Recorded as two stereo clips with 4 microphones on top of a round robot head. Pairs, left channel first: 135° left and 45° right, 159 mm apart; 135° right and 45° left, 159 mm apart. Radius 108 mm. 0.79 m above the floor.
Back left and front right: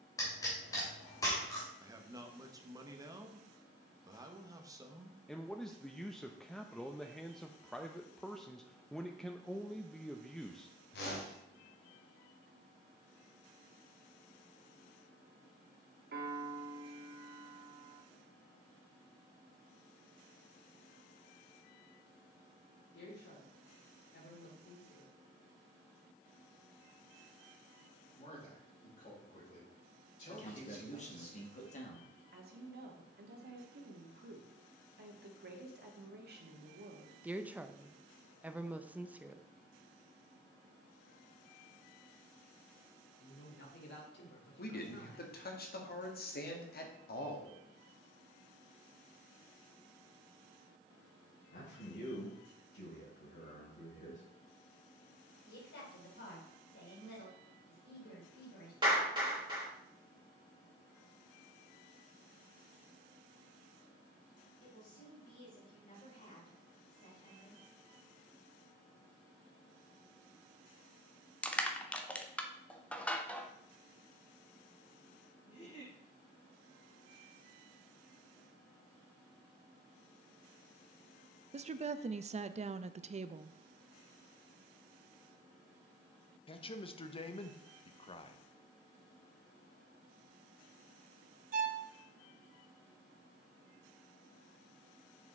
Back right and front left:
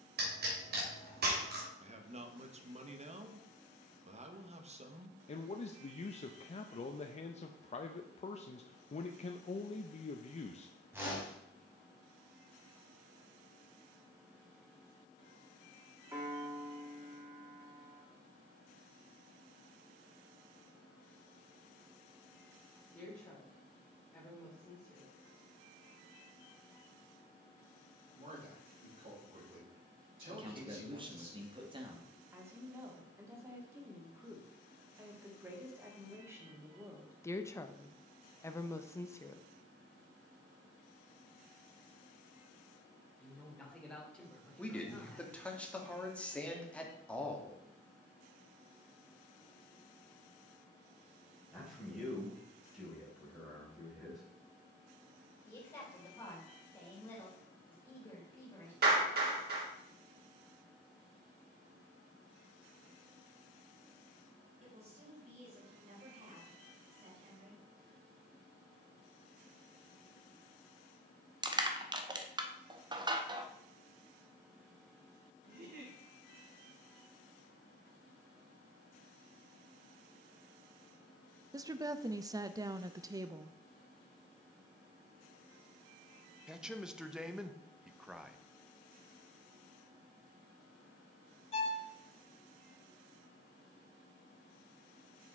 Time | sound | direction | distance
0.2 | a pop | 65° left | 3 m
1.8 | a man speaking | 20° left | 1.2 m
5.3 | a man speaking | 135° right | 0.7 m
10.9 | a whoosh | 120° left | 3 m
16.1 | a piano | 30° right | 1.8 m
22.9 | a woman speaking | 145° left | 3.5 m
28.1 | a man speaking | 85° left | 5 m
30.3 | a man speaking | 100° left | 1.9 m
32.3 | a woman speaking | 30° right | 1.8 m
37.2 | a woman speaking | 105° right | 0.8 m
43.2 | a man speaking | 140° left | 2.5 m
44.6 | a man speaking | 140° left | 1.8 m
51.5 | a man speaking | 135° left | 3.5 m
55.5 | a woman speaking | 150° left | 4 m
58.8 | a clap | 20° left | 3.5 m
64.6 | a woman speaking | 95° left | 5 m
71.4 | crushing | 65° left | 1.1 m
75.5 | a giggle | 75° left | 3 m
81.5 | a woman speaking | 15° right | 0.5 m
86.5 | a man speaking | 125° left | 0.8 m
91.5 | a violin | 80° right | 0.8 m